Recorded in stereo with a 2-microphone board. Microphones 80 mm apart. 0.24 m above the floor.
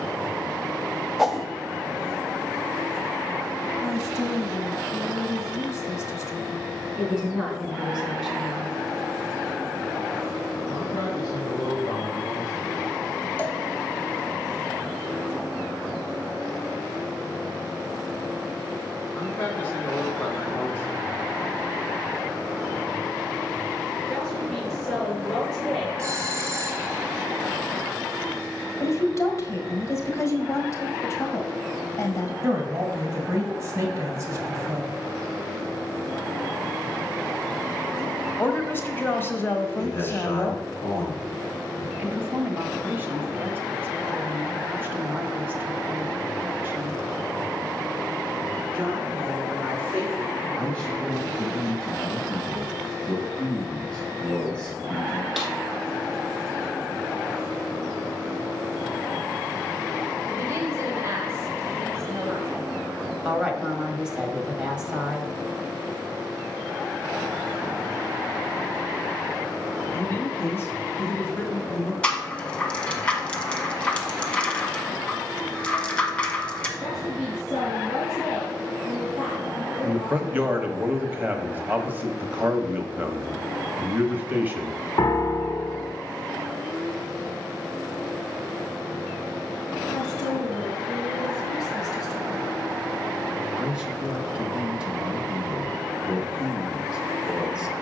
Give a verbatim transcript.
I still wonder why it is useless to study. It was not imposing, child. Dress will be selling well today. But if you don't hate them, it is because you want to take the trouble. And that very likely the great snake dance is preferred. Order Mister Jones's elephant, Samuel. In performing operations, the experts vary in Ashton Markers technique action. John will arrive safely. Our support for these and our people will ease Wallace Eaton. It begins in an ass, ends in a lion. All right, Mama, he said with a vast sigh. You mean, Ace, that it is written in the book? Dress will be selling well today, and with that, he heard in the front yard of one of the cabins opposite the car wheel foundry, near the station. I still wonder why it is useless to study. I should like to be to my people what ease was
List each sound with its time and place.
1.2 s a whoosh: 5° right (ahead or behind), 0.7 m
3.8 s a woman speaking: 35° left (ahead or behind), 1.3 m
7.0 s a woman speaking: 10° right (ahead or behind), 3 m
10.7 s a man speaking: 30° left (ahead or behind), 2.5 m
13.4 s a cowbell: 15° left (ahead or behind), 0.8 m
19.1 s a man speaking: 25° left (ahead or behind), 2.5 m
24.1 s a woman speaking: 5° left (ahead or behind), 4.5 m
26.0 s a doorbell: 40° right (ahead or behind), 2 m
28.8 s a woman speaking: 40° left (ahead or behind), 1.5 m
32.4 s a man speaking: 40° right (ahead or behind), 2 m
38.4 s a woman speaking: 25° left (ahead or behind), 1.1 m
39.8 s a man speaking: 30° left (ahead or behind), 3 m
42.0 s a woman speaking: 25° right (ahead or behind), 1.1 m
48.7 s a woman speaking: 25° right (ahead or behind), 4.5 m
50.6 s a man speaking: 15° left (ahead or behind), 1.3 m
55.4 s a snare drum: 5° right (ahead or behind), 2.5 m
60.3 s a woman speaking: 35° right (ahead or behind), 1.1 m
63.2 s a woman speaking: 10° right (ahead or behind), 1.3 m
69.9 s a man speaking: 20° left (ahead or behind), 1.3 m
72.0 s a rattle: 15° left (ahead or behind), 1.1 m
76.8 s a woman speaking: 5° right (ahead or behind), 2.5 m
79.8 s a man speaking: 25° right (ahead or behind), 1.0 m
85.0 s a piano: 45° left (ahead or behind), 1.3 m
89.9 s a woman speaking: 45° left (ahead or behind), 2.5 m
93.6 s a man speaking: 15° right (ahead or behind), 1.2 m